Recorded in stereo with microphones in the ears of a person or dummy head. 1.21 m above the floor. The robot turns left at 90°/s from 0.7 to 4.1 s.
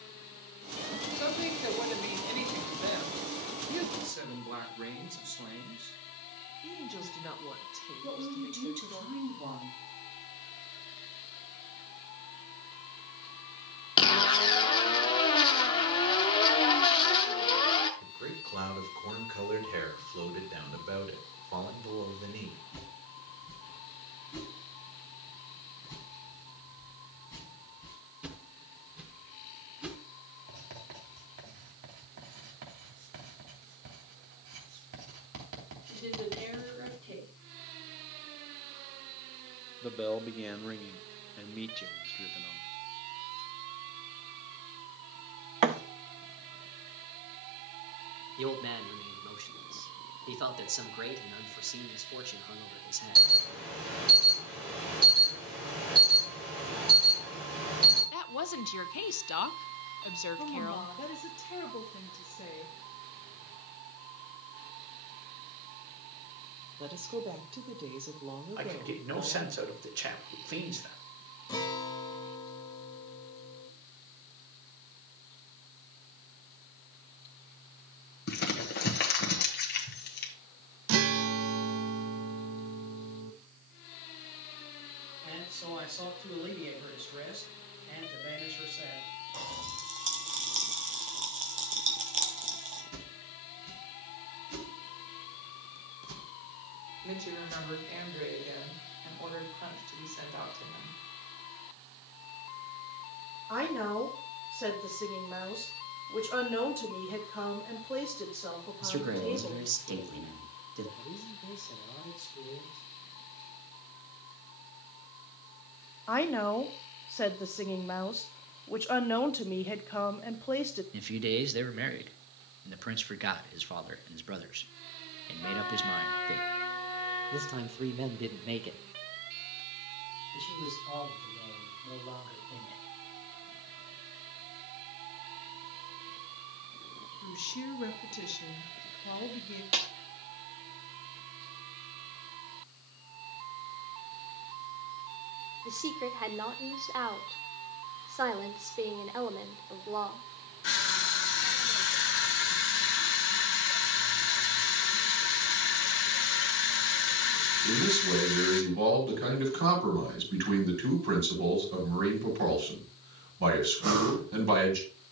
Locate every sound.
1.2 s a woman speaking: 70° left, 2 m; by 3.9 s 175° right, 2 m
4.0 s a man speaking: 70° right (ahead or behind), 2.5 m; by 6.0 s 60° right (ahead or behind), 2.5 m
6.6 s a woman speaking: centre (ahead or behind), 1.8 m
8.0 s a woman speaking: 40° right (ahead or behind), 3.5 m
14.0 s a zipper: 25° left (ahead or behind), 0.8 m
18.0 s a man speaking: 80° right, 3.5 m
22.7 s a whoosh: 10° left (ahead or behind), 5.5 m
28.2 s a whoosh: 5° right (ahead or behind), 1.0 m
30.5 s writing: 80° right, 3.5 m
35.9 s a woman speaking: 25° right (ahead or behind), 6 m
39.8 s a man speaking: centre (ahead or behind), 0.6 m
45.6 s a thud: 25° right (ahead or behind), 0.6 m
48.4 s a man speaking: 85° right, 1.5 m
53.1 s an alarm: 25° right (ahead or behind), 6 m
58.1 s a woman speaking: 80° left, 0.5 m
60.4 s a woman speaking: 35° left (ahead or behind), 2 m
66.8 s a woman speaking: 25° right (ahead or behind), 1.3 m
68.6 s a man speaking: 65° right (ahead or behind), 2.5 m
71.5 s a guitar: 20° left (ahead or behind), 1.0 m
78.3 s crumpling: 50° left (ahead or behind), 1.3 m
80.9 s a guitar: 75° right (ahead or behind), 0.8 m
85.2 s a man speaking: 25° right (ahead or behind), 5 m
89.3 s a pop: 40° right (ahead or behind), 1.5 m
92.9 s a whoosh: 75° right (ahead or behind), 1.8 m
97.0 s a woman speaking: 60° right (ahead or behind), 5.5 m
103.5 s a woman speaking: 15° right (ahead or behind), 3.5 m
108.8 s a man speaking: 85° right, 1.8 m
111.0 s a man speaking: 30° left (ahead or behind), 1.8 m
116.1 s a woman speaking: 15° left (ahead or behind), 0.7 m
120.9 s a man speaking: 55° right (ahead or behind), 0.9 m
125.4 s a trumpet: 25° left (ahead or behind), 3.5 m
127.3 s a man speaking: 30° right (ahead or behind), 0.9 m
130.3 s a man speaking: 5° left (ahead or behind), 5.5 m
137.2 s a woman speaking: 50° left (ahead or behind), 0.9 m
139.7 s a snare drum: 30° right (ahead or behind), 0.9 m
145.7 s a woman speaking: 15° right (ahead or behind), 0.9 m
150.6 s crushing: 65° left (ahead or behind), 0.8 m
157.6 s a man speaking: 55° right (ahead or behind), 6 m
163.8 s breathing: 60° right (ahead or behind), 3 m